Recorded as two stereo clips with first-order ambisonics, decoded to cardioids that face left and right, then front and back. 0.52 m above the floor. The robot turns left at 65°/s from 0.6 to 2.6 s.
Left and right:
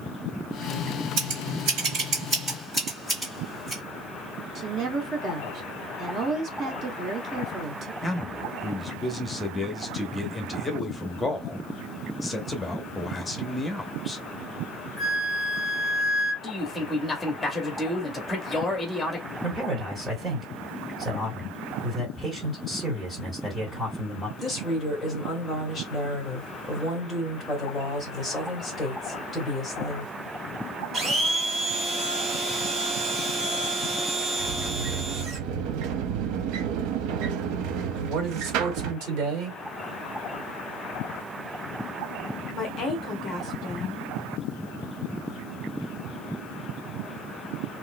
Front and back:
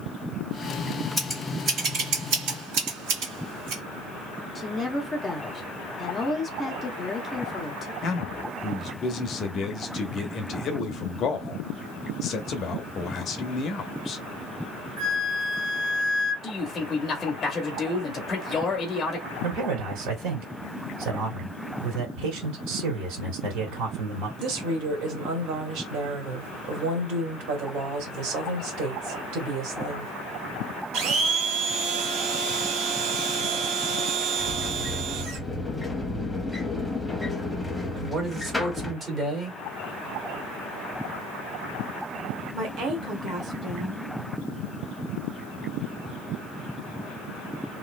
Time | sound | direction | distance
1.2 | scissors | 85° right | 2.5 m
4.5 | a woman speaking | 70° right | 1.0 m
8.0 | a man speaking | 20° left | 0.8 m
15.0 | a flute | 175° left | 1.5 m
16.4 | a man speaking | 20° left | 0.9 m
19.4 | a man speaking | 170° right | 2.5 m
24.4 | a woman speaking | 160° left | 1.9 m
30.9 | a blender | 155° right | 1.8 m
34.4 | a sliding door | 85° right | 0.5 m
37.9 | a man speaking | 115° right | 1.7 m
42.5 | a woman speaking | 140° left | 1.2 m